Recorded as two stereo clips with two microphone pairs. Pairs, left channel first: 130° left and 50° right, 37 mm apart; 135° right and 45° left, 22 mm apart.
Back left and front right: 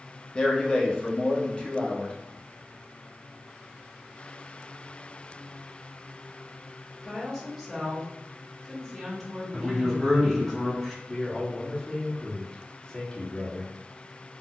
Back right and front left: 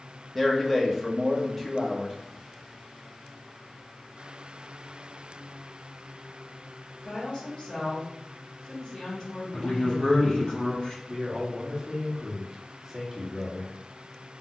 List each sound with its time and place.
0.3 s a man speaking: 155° left, 0.7 m
7.0 s a woman speaking: 150° right, 1.2 m
9.5 s a man speaking: 155° right, 1.1 m
11.1 s a man speaking: 70° left, 0.7 m